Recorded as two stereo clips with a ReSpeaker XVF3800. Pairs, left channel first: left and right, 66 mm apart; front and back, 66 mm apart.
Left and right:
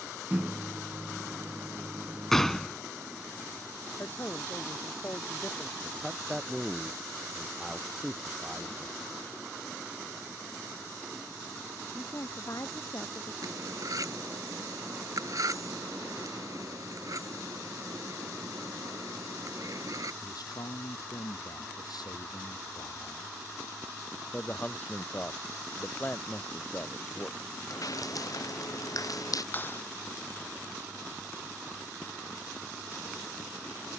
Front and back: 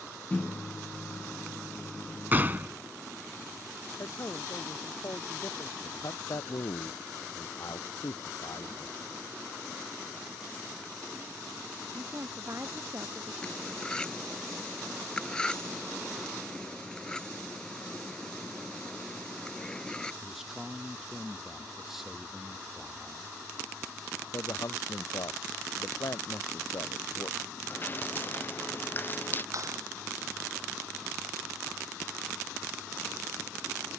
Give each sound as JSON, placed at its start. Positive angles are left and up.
{"t": 0.3, "sound": "a microwave", "azimuth_deg": -45}
{"t": 2.3, "sound": "a gunshot", "azimuth_deg": 165}
{"t": 4.0, "sound": "a man speaking", "azimuth_deg": 35}
{"t": 5.8, "sound": "a man speaking", "azimuth_deg": -5}
{"t": 11.9, "sound": "a woman speaking", "azimuth_deg": 130}
{"t": 13.4, "sound": "cutlery clinking", "azimuth_deg": -75}
{"t": 20.2, "sound": "a man speaking", "azimuth_deg": 95}
{"t": 24.3, "sound": "a man speaking", "azimuth_deg": 20}
{"t": 27.7, "sound": "dripping", "azimuth_deg": 60}
{"t": 29.5, "sound": "a clap", "azimuth_deg": 145}